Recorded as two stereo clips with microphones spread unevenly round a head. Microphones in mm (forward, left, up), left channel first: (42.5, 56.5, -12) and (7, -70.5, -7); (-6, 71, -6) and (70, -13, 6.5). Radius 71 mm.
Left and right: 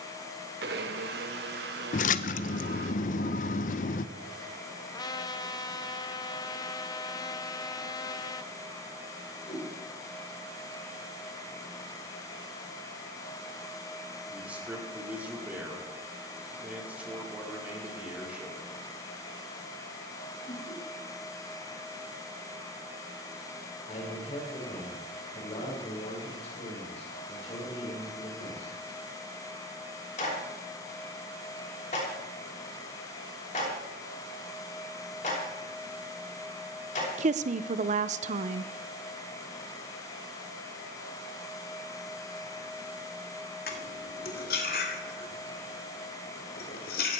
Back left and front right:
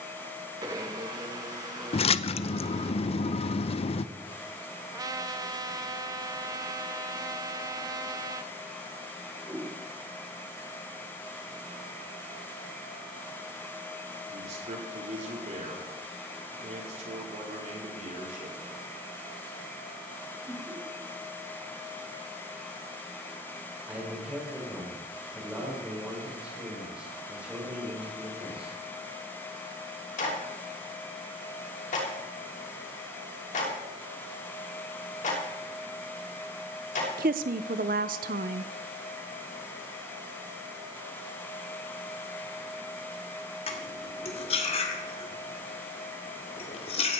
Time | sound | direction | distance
0.6 | a blender | 115° right | 1.1 m
1.9 | a splash | 100° left | 0.7 m
4.9 | a trumpet | 15° left | 1.0 m
9.5 | a whoosh | 35° left | 5 m
14.3 | a man speaking | 25° right | 5 m
20.5 | laughter | 25° left | 6.5 m
23.9 | a man speaking | 30° left | 5.5 m
30.2 | a clap | 120° left | 6 m
37.2 | a woman speaking | 70° right | 0.8 m
43.7 | cutlery clinking | 100° left | 2.5 m